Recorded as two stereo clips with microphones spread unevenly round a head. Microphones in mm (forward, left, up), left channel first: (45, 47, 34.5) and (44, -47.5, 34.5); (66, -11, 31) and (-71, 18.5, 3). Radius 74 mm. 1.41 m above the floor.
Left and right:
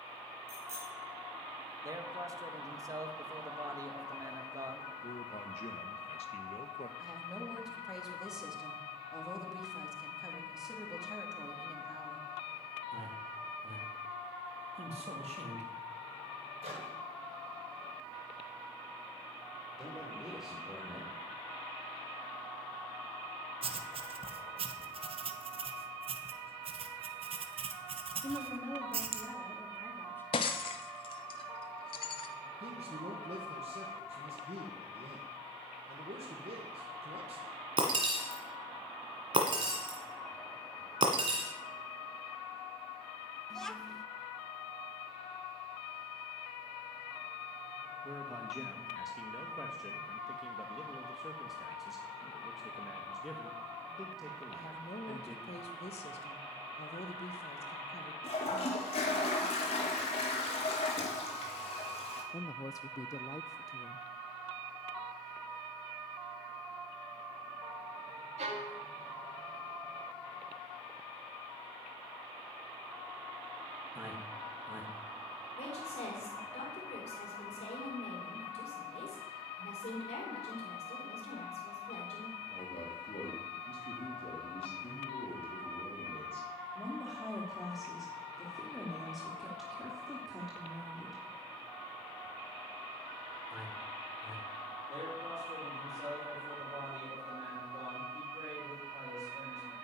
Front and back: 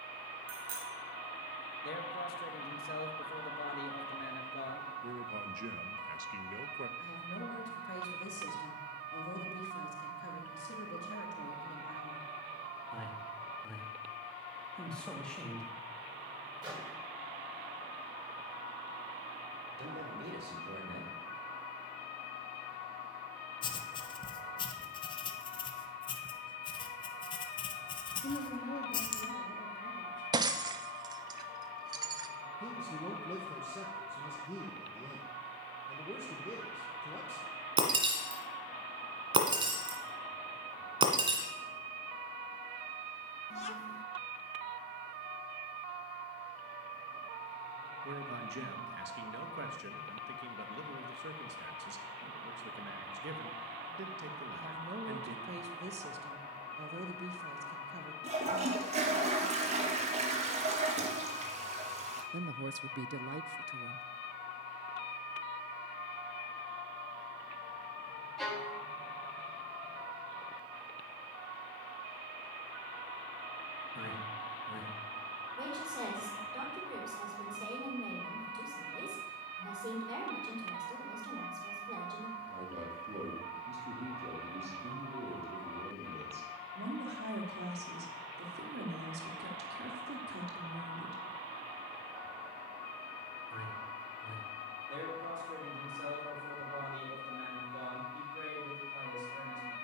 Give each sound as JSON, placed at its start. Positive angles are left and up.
{"t": 0.5, "sound": "a bicycle bell", "azimuth_deg": -160, "distance_m": 5.0}
{"t": 1.8, "sound": "a man speaking", "azimuth_deg": -35, "distance_m": 1.7}
{"t": 5.0, "sound": "a man speaking", "azimuth_deg": 135, "distance_m": 1.1}
{"t": 7.0, "sound": "a woman speaking", "azimuth_deg": -5, "distance_m": 3.0}
{"t": 12.9, "sound": "a man speaking", "azimuth_deg": -95, "distance_m": 2.5}
{"t": 16.6, "sound": "a microwave", "azimuth_deg": -125, "distance_m": 6.0}
{"t": 19.8, "sound": "a man speaking", "azimuth_deg": 180, "distance_m": 4.0}
{"t": 23.6, "sound": "writing", "azimuth_deg": -70, "distance_m": 1.1}
{"t": 28.2, "sound": "a woman speaking", "azimuth_deg": 20, "distance_m": 3.0}
{"t": 30.3, "sound": "breaking glass", "azimuth_deg": 105, "distance_m": 0.8}
{"t": 32.6, "sound": "a man speaking", "azimuth_deg": -90, "distance_m": 1.7}
{"t": 37.8, "sound": "breaking glass", "azimuth_deg": -130, "distance_m": 1.8}
{"t": 43.5, "sound": "a child speaking", "azimuth_deg": 5, "distance_m": 0.9}
{"t": 48.0, "sound": "a man speaking", "azimuth_deg": 180, "distance_m": 1.5}
{"t": 54.5, "sound": "a woman speaking", "azimuth_deg": 120, "distance_m": 1.5}
{"t": 58.2, "sound": "a toilet flushing", "azimuth_deg": 125, "distance_m": 2.0}
{"t": 62.3, "sound": "a woman speaking", "azimuth_deg": 155, "distance_m": 0.5}
{"t": 68.4, "sound": "a violin", "azimuth_deg": -100, "distance_m": 2.0}
{"t": 74.0, "sound": "a man speaking", "azimuth_deg": -25, "distance_m": 2.0}
{"t": 75.6, "sound": "a woman speaking", "azimuth_deg": 105, "distance_m": 4.5}
{"t": 82.4, "sound": "a man speaking", "azimuth_deg": 125, "distance_m": 4.0}
{"t": 86.8, "sound": "a woman speaking", "azimuth_deg": 180, "distance_m": 2.5}
{"t": 93.5, "sound": "a man speaking", "azimuth_deg": -10, "distance_m": 4.0}
{"t": 94.9, "sound": "a man speaking", "azimuth_deg": -155, "distance_m": 5.5}